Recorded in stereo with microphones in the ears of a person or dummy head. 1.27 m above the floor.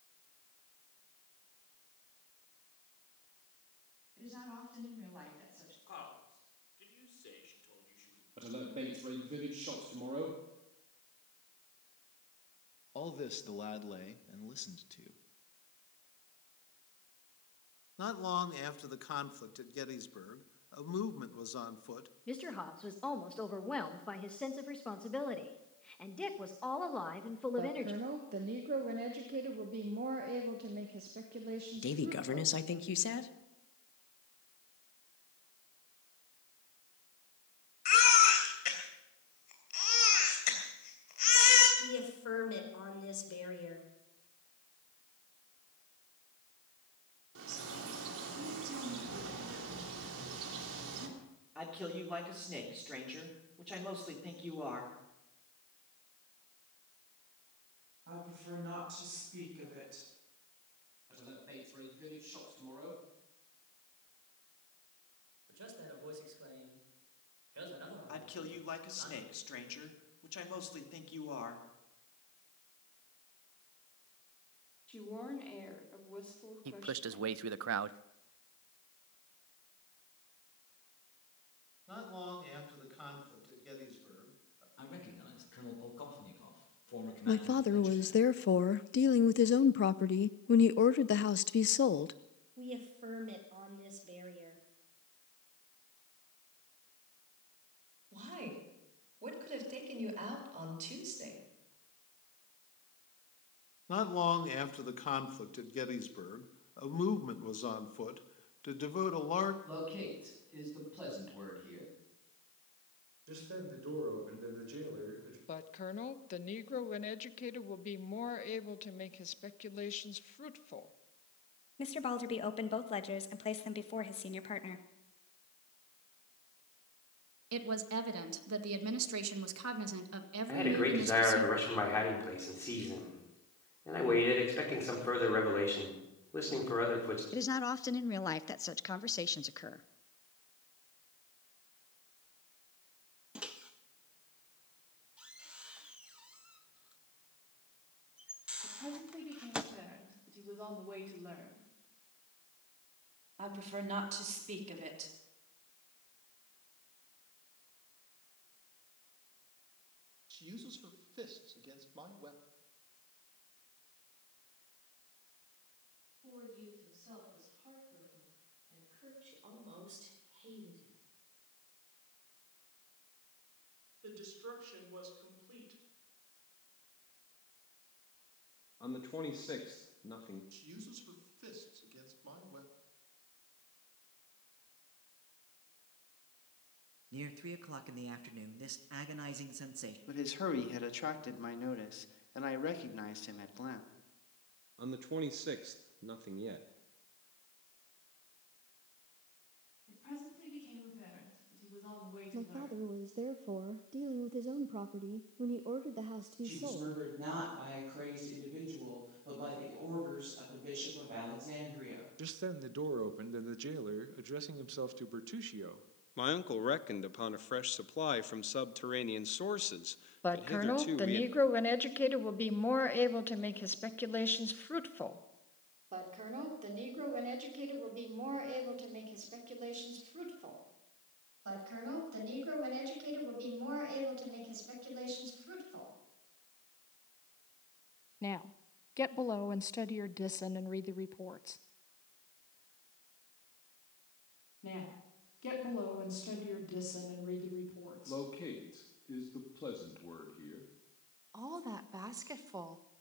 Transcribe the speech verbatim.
It is not often in real life that such... Alice, did you say she told you she would... But alert Bates for a vivid shot tomorrow? All this the lad lay and listened to. Not long after the conflict at Gettysburg, a movement was on foot. Mister Hobbs was almost overwhelmed by his sense of responsibility, and Dick was all alive and full but of energy. Colonel, the Negro, when educated, will be more able to make his speculations... Davy Governess, I think you said? We affirm it on this barrier. I'd kill you like a snake, stranger, which I mostly think you are. I prefer not to speak of it. But alert Bates for a vivid shot tomorrow. But just then a voice exclaimed, "Here's another one." I'd kill you like a snake, stranger, which I mostly think you are. She wore an air of wistful question. He pushed his way through the crowd. Not long after the conflict at Gettysburg, I recognized Colonel Polkovnikov, former commander. My father was therefore dealing with his own property when he ordered the house to be sold. We affirm it on this barrier. Why? What could have taken you out on Tuesday? Not long after the conflict at Gettysburg, a movement was on foot to devote a large... Locate is the pleasant word here. Just then the door opened and the jailer... But, Colonel, the Negro, when educated, will be more able to make his speculations fruitful. Mister Balderby opened both ledgers and placed them before his senior partner. It was evident that the administration was cognizant of every... I had a great desire to rush from my hiding place and seize him. And I waited, expecting some further revelation, listening for other footsteps. It is not often in real life that such conversations occur. It presently became apparent that he was on the way to learn. I prefer not to speak of it. She uses her fists against my weapon. Poor youth himself was heartbroken, and Kirch almost hated him. The destruction was complete. On the twenty-sixth, nothing. She uses her fists against my weapon. Near three o'clock in the afternoon, this agonizing sensation. But his hurry had attracted my notice, and I recognized him at glance. On the twenty-sixth, nothing yet. It presently became apparent that he was on the way to My learn. father was, therefore, dealing with his own property when he ordered the house to be she sold. She was murdered not by a crazed individual, but by the orders of the Bishop of Alexandria. Just then the door opened, and the jailer, addressing himself to Bertuccio. My uncle reckoned upon a fresh supply from subterranean sources. But, but Colonel, the Negro, when educated, will be more able to make his speculations fruitful. But, Colonel, the Negro, when educated, will be more able to make his speculations fruitful. But, Colonel, the Negro, when educated, will be more able to make his speculations fruitful. Now, get below and study your dissent and read the reports. Now, get below and study your dissent and read the reports. Locate is the pleasant word here. All that basketful.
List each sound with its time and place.
4.2 s a woman speaking: centre (ahead or behind), 9.5 m; by 5.8 s 5° right (ahead or behind), 9 m
5.9 s a man speaking: 60° left (ahead or behind), 3.5 m
8.4 s a man speaking: 30° right (ahead or behind), 2 m
12.9 s a man speaking: 35° left (ahead or behind), 1.3 m
18.0 s a man speaking: 80° left, 0.9 m
22.3 s a woman speaking: 10° left (ahead or behind), 1.0 m
27.6 s a woman speaking: 40° right (ahead or behind), 1.3 m
31.8 s a woman speaking: 60° left (ahead or behind), 1.3 m
37.9 s a baby crying: 50° left (ahead or behind), 3 m
41.8 s a woman speaking: 90° left, 4 m
47.4 s a bird: 80° right, 3 m
51.5 s a man speaking: 5° right (ahead or behind), 3 m
58.1 s a woman speaking: 55° right (ahead or behind), 7.5 m
61.1 s a man speaking: 10° right (ahead or behind), 8.5 m
65.5 s a man speaking: 85° right, 5.5 m
68.1 s a man speaking: 70° left (ahead or behind), 2.5 m
74.9 s a woman speaking: 10° left (ahead or behind), 3 m
76.7 s a man speaking: 70° right (ahead or behind), 0.6 m
81.9 s a man speaking: 5° left (ahead or behind), 5.5 m
84.8 s a man speaking: 70° left (ahead or behind), 5.5 m
87.3 s a woman speaking: 55° left (ahead or behind), 0.6 m
92.6 s a woman speaking: 30° right (ahead or behind), 2 m
98.1 s a woman speaking: 50° right (ahead or behind), 4.5 m
103.9 s a man speaking: 45° left (ahead or behind), 1.0 m
109.6 s a man speaking: 5° right (ahead or behind), 8.5 m
113.3 s a man speaking: 65° right (ahead or behind), 5 m
115.5 s a woman speaking: 35° left (ahead or behind), 1.0 m
121.8 s a woman speaking: 30° left (ahead or behind), 1.4 m
127.5 s a woman speaking: 80° right, 1.7 m
130.5 s a man speaking: 20° left (ahead or behind), 4.5 m
137.3 s a woman speaking: 15° left (ahead or behind), 0.5 m
143.3 s a microwave: centre (ahead or behind), 0.7 m
148.6 s a woman speaking: 10° right (ahead or behind), 3 m
153.4 s a woman speaking: 40° right (ahead or behind), 3 m
160.3 s a man speaking: 25° right (ahead or behind), 2 m
166.2 s a woman speaking: 25° right (ahead or behind), 10 m
169.2 s a woman speaking: 30° right (ahead or behind), 4.5 m
174.0 s a woman speaking: 80° right, 5 m
178.8 s a man speaking: 25° left (ahead or behind), 1.4 m
180.5 s a man speaking: 85° right, 3 m
187.1 s a man speaking: 65° right (ahead or behind), 1.0 m
190.1 s a man speaking: 60° left (ahead or behind), 1.6 m
194.8 s a man speaking: 55° right (ahead or behind), 0.7 m
199.9 s a woman speaking: 45° left (ahead or behind), 9.5 m
202.3 s a woman speaking: 25° right (ahead or behind), 0.6 m
206.4 s a woman speaking: 35° right (ahead or behind), 8 m
212.2 s a man speaking: 70° right (ahead or behind), 0.9 m
216.2 s a man speaking: 35° left (ahead or behind), 0.6 m
220.2 s a woman speaking: 5° left (ahead or behind), 1.1 m
225.9 s a woman speaking: 30° right (ahead or behind), 3 m
231.4 s a woman speaking: 85° right, 6.5 m
238.2 s a woman speaking: 15° left (ahead or behind), 0.5 m
244.6 s a woman speaking: 85° left, 3 m
248.1 s a man speaking: 25° left (ahead or behind), 1.6 m
251.3 s a woman speaking: 10° right (ahead or behind), 0.9 m